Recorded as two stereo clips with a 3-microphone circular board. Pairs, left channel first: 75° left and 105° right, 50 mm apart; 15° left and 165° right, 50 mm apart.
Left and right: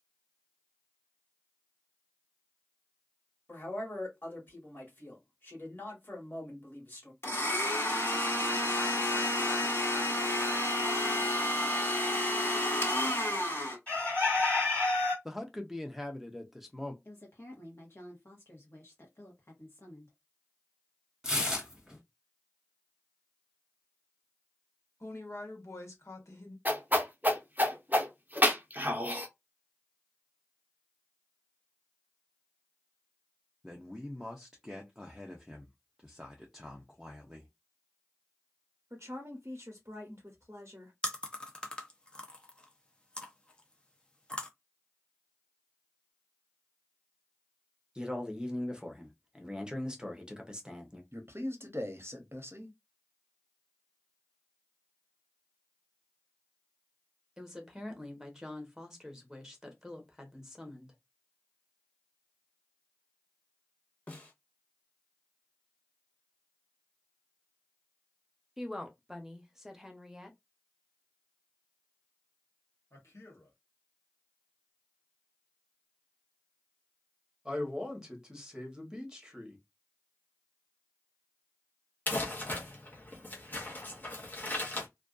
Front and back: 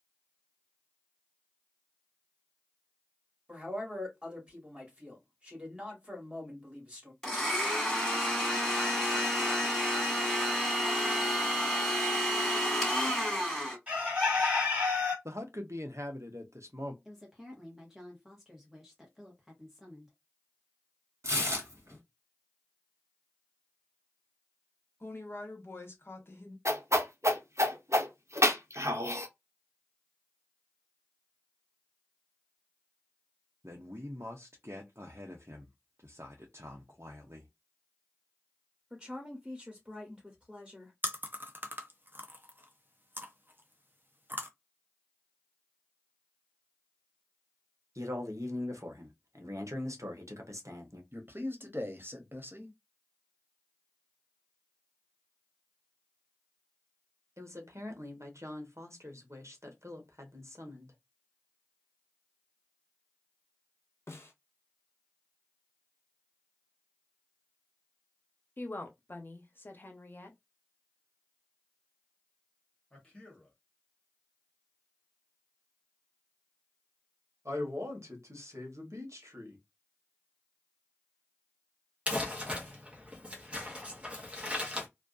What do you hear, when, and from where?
3.5 s a man speaking: 125° left, 1.5 m
7.2 s a blender: 95° left, 1.6 m
13.9 s a bird: 135° left, 1.6 m
15.2 s a man speaking: 170° left, 0.6 m
17.1 s a woman speaking: 110° left, 0.9 m
21.2 s tearing paper: straight behind, 1.5 m
25.0 s a woman speaking: 55° left, 1.2 m
26.6 s a whoosh: 155° right, 0.5 m
33.6 s a man speaking: 175° left, 0.5 m
38.9 s a woman speaking: 90° right, 0.6 m
41.0 s chewing: 145° left, 0.5 m
48.0 s a man speaking: straight behind, 0.7 m
51.1 s a man speaking: 130° right, 0.7 m
57.4 s a woman speaking: 175° left, 1.0 m
64.1 s a snare drum: 20° left, 0.8 m
68.6 s a woman speaking: 20° right, 0.6 m
72.9 s a man speaking: 85° left, 1.2 m
77.5 s a man speaking: straight behind, 1.1 m
82.1 s crumpling: 125° left, 0.9 m